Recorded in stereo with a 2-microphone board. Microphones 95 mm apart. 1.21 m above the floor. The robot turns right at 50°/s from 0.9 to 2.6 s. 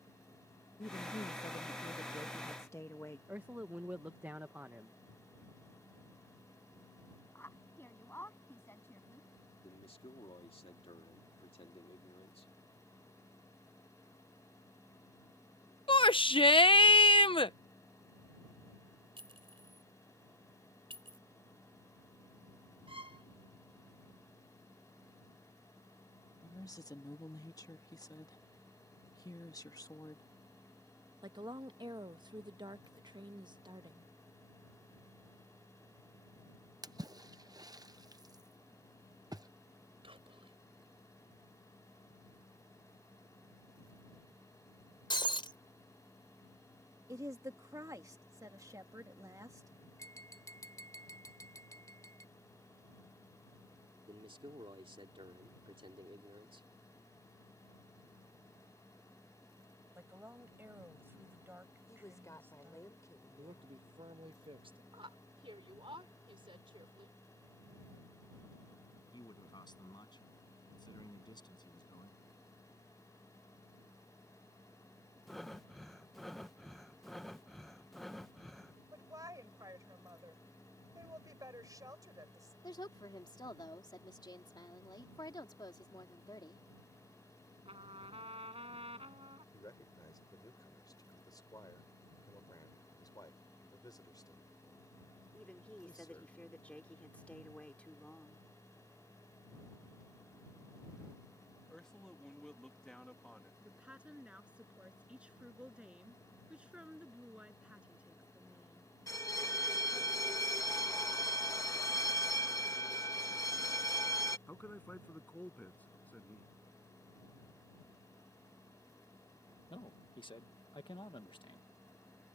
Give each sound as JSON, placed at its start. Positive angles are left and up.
{"t": 0.8, "sound": "a woman speaking", "azimuth_deg": 65}
{"t": 3.3, "sound": "a man speaking", "side_deg": -20}
{"t": 7.3, "sound": "a woman speaking", "side_deg": 25}
{"t": 9.6, "sound": "a man speaking", "side_deg": 85}
{"t": 15.9, "sound": "a shout", "side_deg": 65}
{"t": 19.2, "sound": "a clink", "side_deg": -70}
{"t": 22.9, "sound": "a violin", "side_deg": -70}
{"t": 26.4, "sound": "a woman speaking", "side_deg": 40}
{"t": 31.2, "sound": "a woman speaking", "side_deg": -50}
{"t": 36.8, "sound": "a splash", "side_deg": -40}
{"t": 40.0, "sound": "whispering", "side_deg": -70}
{"t": 45.1, "sound": "breaking glass", "side_deg": 60}
{"t": 47.1, "sound": "a woman speaking", "side_deg": -35}
{"t": 50.0, "sound": "tapping", "side_deg": 35}
{"t": 54.1, "sound": "a man speaking", "side_deg": -65}
{"t": 60.0, "sound": "a woman speaking", "side_deg": -25}
{"t": 61.9, "sound": "a woman speaking", "side_deg": 35}
{"t": 63.4, "sound": "a man speaking", "side_deg": -65}
{"t": 64.9, "sound": "a woman speaking", "side_deg": -65}
{"t": 69.1, "sound": "a man speaking", "side_deg": 50}
{"t": 75.3, "sound": "breathing", "side_deg": 0}
{"t": 78.9, "sound": "a woman speaking", "side_deg": -40}
{"t": 82.6, "sound": "a woman speaking", "side_deg": 50}
{"t": 87.7, "sound": "a trumpet", "side_deg": -85}
{"t": 89.5, "sound": "a man speaking", "side_deg": 40}
{"t": 95.3, "sound": "a woman speaking", "side_deg": 15}
{"t": 101.7, "sound": "a man speaking", "side_deg": 5}
{"t": 103.6, "sound": "a woman speaking", "side_deg": -10}
{"t": 109.1, "sound": "a bell", "side_deg": 35}
{"t": 114.5, "sound": "a man speaking", "side_deg": 15}
{"t": 119.7, "sound": "a man speaking", "side_deg": 60}